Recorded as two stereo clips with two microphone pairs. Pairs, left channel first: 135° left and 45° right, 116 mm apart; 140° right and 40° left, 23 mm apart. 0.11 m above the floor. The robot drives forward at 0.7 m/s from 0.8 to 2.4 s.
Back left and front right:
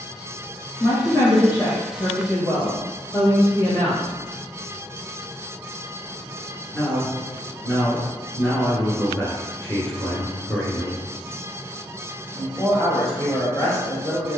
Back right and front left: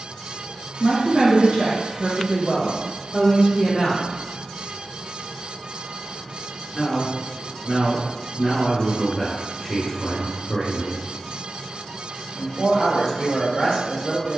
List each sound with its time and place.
0.8 s a woman speaking: 85° left, 1.2 m; by 4.1 s 150° left, 1.6 m
6.7 s a man speaking: 160° right, 1.2 m
12.3 s a man speaking: straight behind, 1.9 m